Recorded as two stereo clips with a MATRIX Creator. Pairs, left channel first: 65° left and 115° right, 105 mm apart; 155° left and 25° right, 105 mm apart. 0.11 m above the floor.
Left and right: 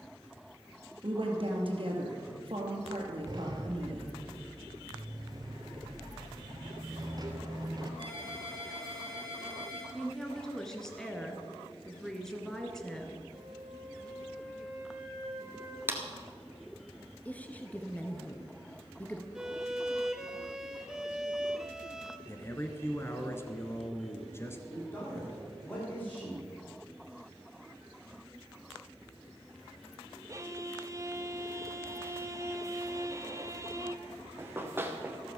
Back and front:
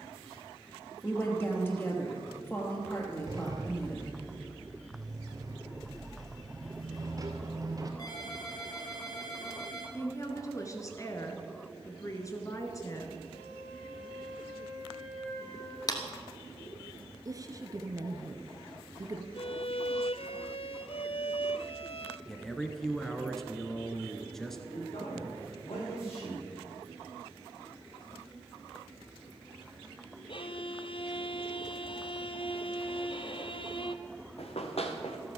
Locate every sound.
1.0 s a woman speaking: 135° right, 3 m
3.3 s a sliding door: 70° right, 1.5 m
8.0 s a ringtone: 155° right, 5.5 m
9.9 s a woman speaking: 150° left, 1.9 m
13.3 s a flute: 165° left, 5 m
15.9 s a clap: 170° right, 1.6 m
17.2 s a woman speaking: straight ahead, 1.4 m
19.4 s a violin: 165° left, 0.7 m
22.3 s a man speaking: 75° left, 1.3 m
24.7 s a man speaking: 140° left, 7 m
30.3 s a violin: 170° right, 0.8 m
34.4 s running footsteps: straight behind, 2 m